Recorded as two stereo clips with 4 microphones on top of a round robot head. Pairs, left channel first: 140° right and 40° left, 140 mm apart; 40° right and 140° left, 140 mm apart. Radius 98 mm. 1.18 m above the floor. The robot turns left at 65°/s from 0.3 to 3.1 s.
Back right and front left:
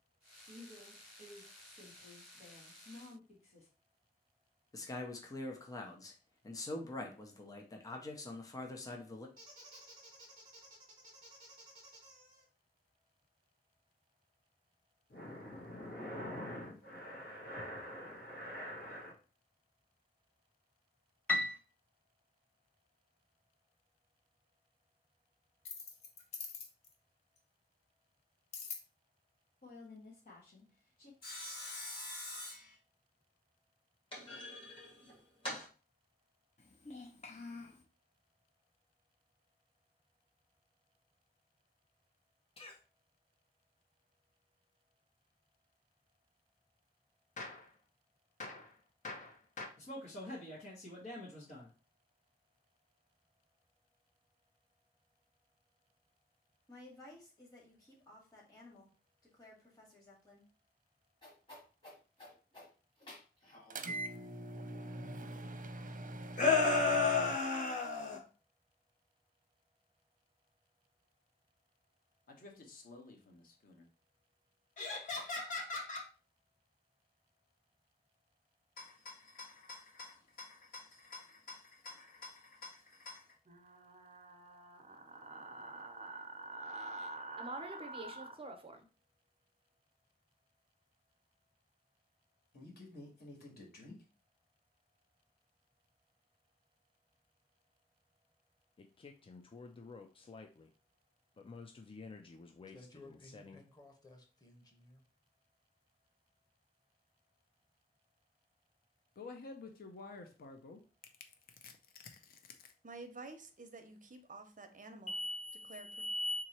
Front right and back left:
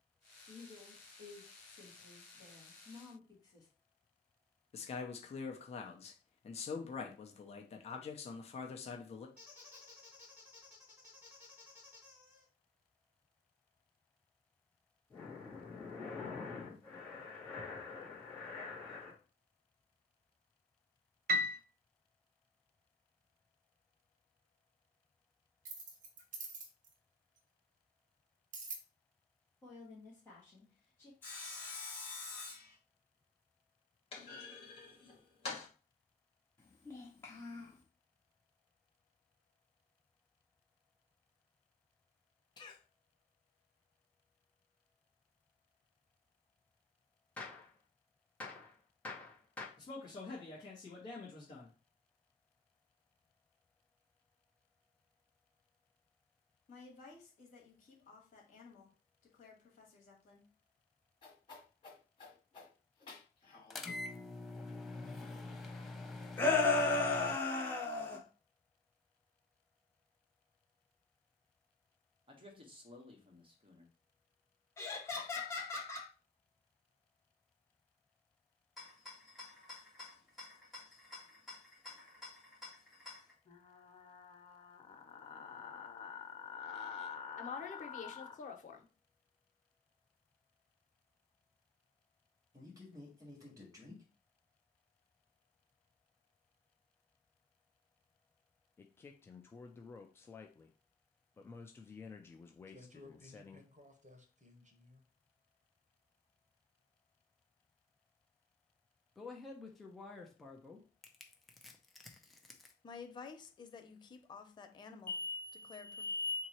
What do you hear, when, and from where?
0.5 s a woman speaking: 70° left, 2 m; by 3.7 s 105° right, 2 m
4.7 s a man speaking: 75° right, 0.8 m
9.4 s a squeak: 70° left, 0.9 m
15.1 s breathing: 120° right, 1.8 m
21.3 s a piano: 140° left, 0.7 m
25.6 s keys jangling: 175° left, 0.6 m
29.6 s a woman speaking: 115° right, 1.4 m
31.2 s sawing: 115° right, 3 m
34.1 s a clunk: 85° right, 2.5 m
36.6 s a child speaking: 110° right, 0.6 m
42.6 s a cough: 95° right, 0.9 m
47.4 s a gunshot: 120° right, 1.1 m
49.8 s a man speaking: 100° right, 1.5 m
56.7 s a woman speaking: 75° right, 1.9 m
61.2 s a whoosh: 90° right, 1.3 m
63.7 s a microwave: 50° left, 0.6 m
66.4 s a shout: 115° right, 1.6 m
72.3 s a man speaking: 165° right, 1.2 m
74.8 s laughter: 110° right, 1.5 m
78.8 s a rattle: 130° right, 2 m
83.5 s frying: 5° left, 0.8 m
87.4 s a woman speaking: 10° right, 0.9 m
92.5 s a man speaking: 150° right, 1.8 m
98.8 s a man speaking: 105° right, 0.5 m
102.6 s a man speaking: 160° left, 1.1 m
109.2 s a man speaking: 130° right, 0.6 m
111.0 s crushing: 130° right, 0.6 m
112.8 s a woman speaking: 20° left, 0.8 m
115.1 s an explosion: 110° right, 0.9 m